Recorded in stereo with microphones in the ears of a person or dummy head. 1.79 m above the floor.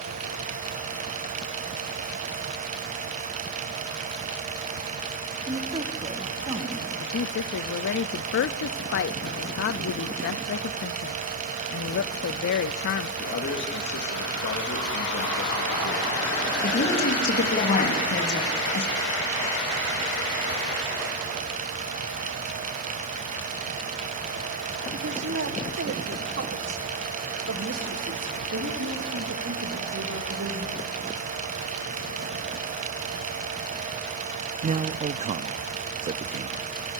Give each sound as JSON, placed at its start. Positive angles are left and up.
{"t": 5.5, "sound": "a woman speaking", "side_deg": -20, "distance_m": 1.0}
{"t": 7.0, "sound": "a woman speaking", "side_deg": 70, "distance_m": 0.6}
{"t": 13.2, "sound": "a man speaking", "side_deg": 60, "distance_m": 2.5}
{"t": 16.6, "sound": "a woman speaking", "side_deg": 50, "distance_m": 3.5}
{"t": 24.9, "sound": "a woman speaking", "side_deg": -70, "distance_m": 1.7}
{"t": 28.5, "sound": "a woman speaking", "side_deg": -80, "distance_m": 3.0}
{"t": 34.6, "sound": "a man speaking", "side_deg": -35, "distance_m": 0.5}